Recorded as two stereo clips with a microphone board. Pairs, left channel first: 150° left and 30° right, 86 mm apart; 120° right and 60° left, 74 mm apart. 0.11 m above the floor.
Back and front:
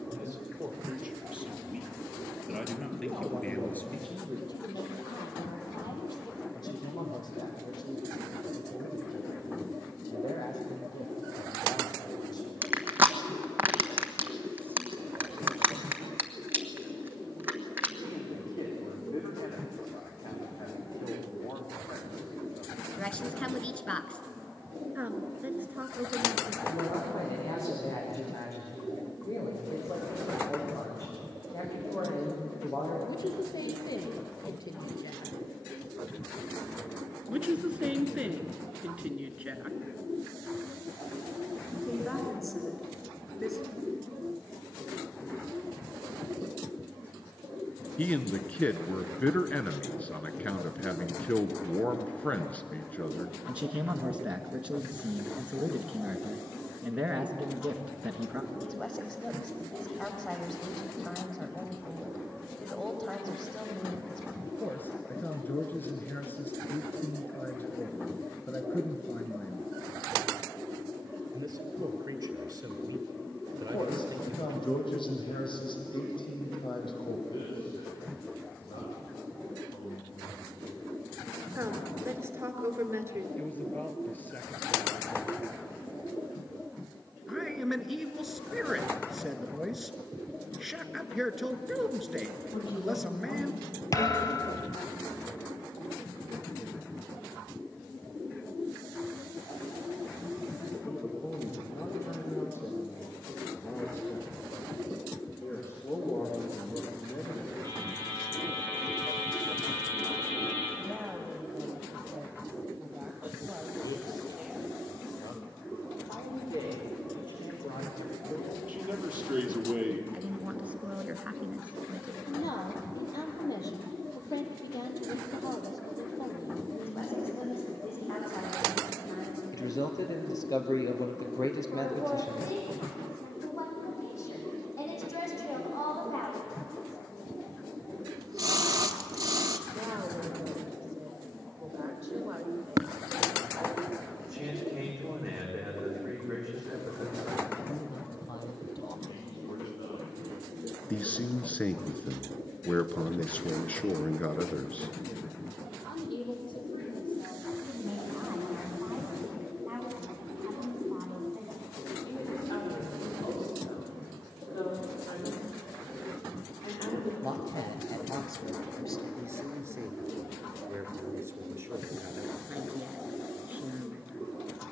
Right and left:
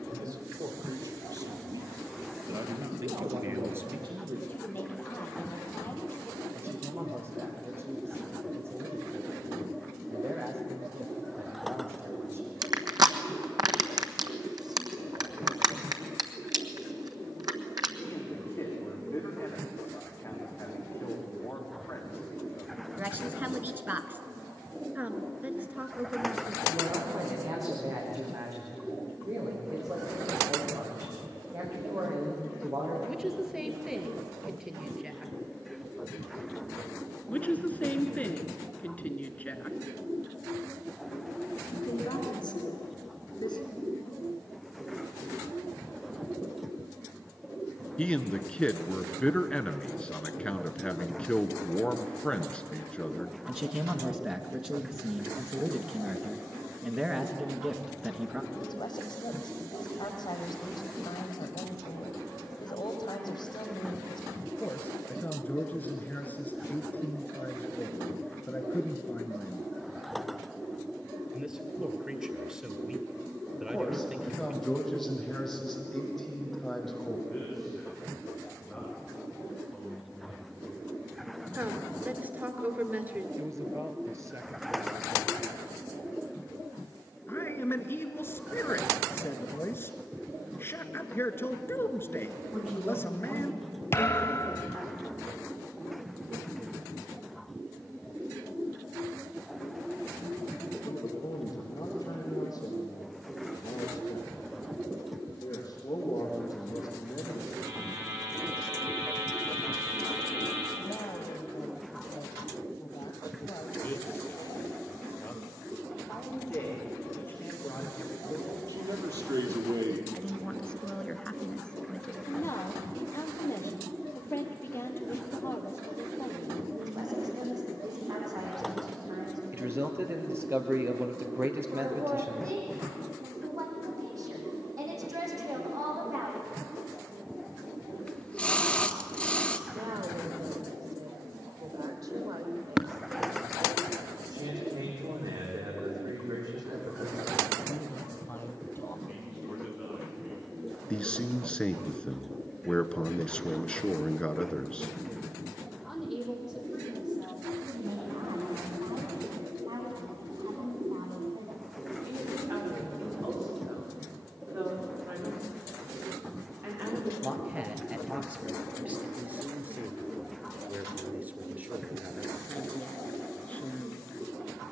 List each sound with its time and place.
0.1 s a man speaking: 35° left, 4.5 m; by 4.0 s 105° left, 1.9 m
3.0 s a man speaking: 65° left, 3 m
4.5 s a woman speaking: straight behind, 4 m
6.5 s a man speaking: 115° left, 5 m
12.6 s crushing: 35° left, 1.2 m
18.0 s a man speaking: straight behind, 7.5 m
23.0 s a woman speaking: 90° left, 1.4 m
24.9 s a woman speaking: 15° left, 1.5 m
26.7 s a man speaking: 100° left, 9.5 m
33.1 s a woman speaking: 140° left, 1.9 m
37.3 s a woman speaking: 85° right, 1.6 m
41.7 s a woman speaking: 125° right, 5.5 m
48.0 s a man speaking: 175° right, 1.1 m
53.5 s a man speaking: 10° left, 1.4 m
58.5 s a woman speaking: 125° right, 5 m
64.4 s a man speaking: 165° right, 1.6 m
71.3 s a man speaking: 5° right, 1.9 m
73.5 s a man speaking: 155° left, 4.5 m
77.3 s a man speaking: 150° left, 8 m
81.5 s a woman speaking: 10° left, 2 m
83.4 s a man speaking: 90° left, 2 m
87.3 s a man speaking: 115° right, 1.5 m
92.5 s a woman speaking: 135° left, 7.5 m
93.9 s a thud: 170° right, 1.2 m
100.8 s a man speaking: 150° right, 4.5 m
107.6 s a buzzer: 100° left, 10 m
110.8 s a woman speaking: 110° right, 2.5 m
113.8 s a man speaking: 175° right, 3 m
115.9 s a man speaking: 175° left, 8 m
118.7 s a man speaking: 40° left, 3 m
120.1 s a woman speaking: 65° right, 1.4 m
122.3 s a woman speaking: 175° right, 3 m
126.7 s a woman speaking: 90° left, 6 m
129.5 s a man speaking: 110° left, 2.5 m
131.7 s a woman speaking: 100° left, 6.5 m
138.1 s a splash: 50° right, 1.1 m
139.7 s a woman speaking: 40° left, 5 m
142.8 s tapping: 10° right, 1.0 m
144.2 s a man speaking: 55° left, 7.5 m
147.6 s a man speaking: 175° right, 2.5 m
149.1 s a man speaking: 125° left, 10 m
150.9 s a man speaking: 175° right, 1.1 m
155.9 s a woman speaking: 145° left, 5 m
157.6 s a woman speaking: 45° left, 10 m
162.1 s a woman speaking: 110° left, 9.5 m
167.2 s a man speaking: 125° left, 2 m
169.2 s a man speaking: 10° left, 1.9 m
172.5 s a woman speaking: 75° right, 1.2 m